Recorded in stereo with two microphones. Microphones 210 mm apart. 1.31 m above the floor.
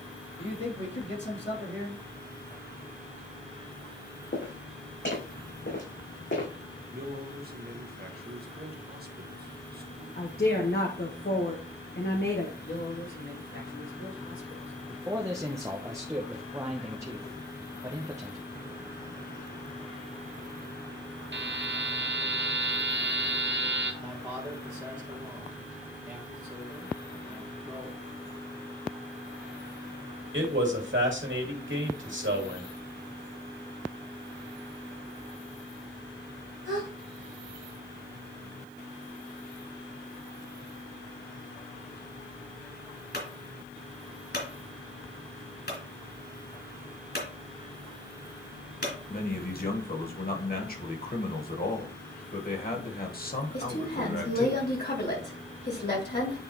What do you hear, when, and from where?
0.4 s a man speaking: 65° left (ahead or behind), 3 m
4.3 s footsteps: 65° left (ahead or behind), 4 m; by 6.5 s 70° left (ahead or behind), 3.5 m
6.9 s a man speaking: 50° right (ahead or behind), 1.4 m
10.2 s a woman speaking: 55° left (ahead or behind), 1.1 m
12.6 s a man speaking: 80° left, 2.5 m
14.9 s a man speaking: 15° right (ahead or behind), 0.7 m
21.3 s a buzzer: 65° right (ahead or behind), 0.6 m
24.0 s a man speaking: 15° right (ahead or behind), 1.6 m
30.3 s a man speaking: 75° right (ahead or behind), 1.9 m
36.6 s a gasp: 60° left (ahead or behind), 2.5 m
43.1 s a clunk: 60° left (ahead or behind), 3 m
49.1 s a man speaking: 50° left (ahead or behind), 1.4 m
53.5 s a woman speaking: 55° left (ahead or behind), 3.5 m